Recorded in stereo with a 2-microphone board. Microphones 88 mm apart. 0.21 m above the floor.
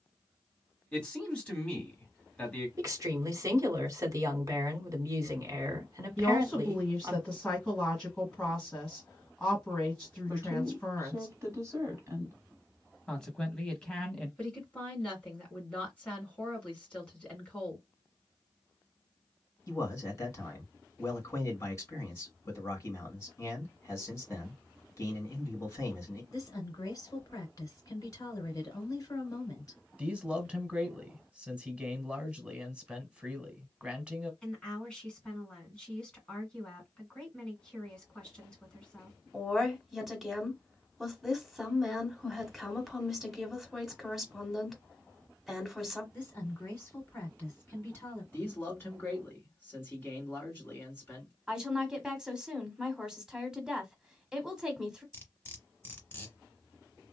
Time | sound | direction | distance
0.9 | a man speaking | 15° left (ahead or behind) | 1.7 m
2.8 | a woman speaking | 40° right (ahead or behind) | 1.3 m
6.2 | a woman speaking | 10° left (ahead or behind) | 2 m
10.3 | a woman speaking | 35° right (ahead or behind) | 1.4 m
13.1 | a man speaking | 10° left (ahead or behind) | 1.0 m
14.4 | a woman speaking | 15° left (ahead or behind) | 2 m
19.7 | a man speaking | 35° left (ahead or behind) | 2 m
26.3 | a woman speaking | 45° left (ahead or behind) | 2 m
30.0 | a man speaking | 15° right (ahead or behind) | 1.3 m
34.4 | a woman speaking | 10° left (ahead or behind) | 2 m
39.3 | a woman speaking | centre (ahead or behind) | 1.1 m
46.1 | a woman speaking | 30° left (ahead or behind) | 2.5 m
48.3 | a man speaking | 25° left (ahead or behind) | 2 m
51.5 | a woman speaking | 10° right (ahead or behind) | 1.2 m
55.1 | cutlery clinking | 25° left (ahead or behind) | 0.8 m